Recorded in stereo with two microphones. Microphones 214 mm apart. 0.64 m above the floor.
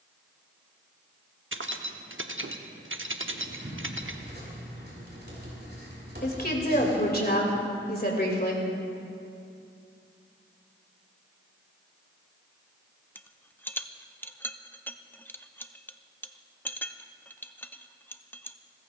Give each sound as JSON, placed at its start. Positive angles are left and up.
{"t": 1.5, "sound": "keys jangling", "side_deg": -65, "distance_m": 0.9}
{"t": 3.2, "sound": "writing", "side_deg": -55, "distance_m": 5.5}
{"t": 6.2, "sound": "a woman speaking", "side_deg": 45, "distance_m": 3.0}
{"t": 13.2, "sound": "a rattle", "side_deg": 10, "distance_m": 0.5}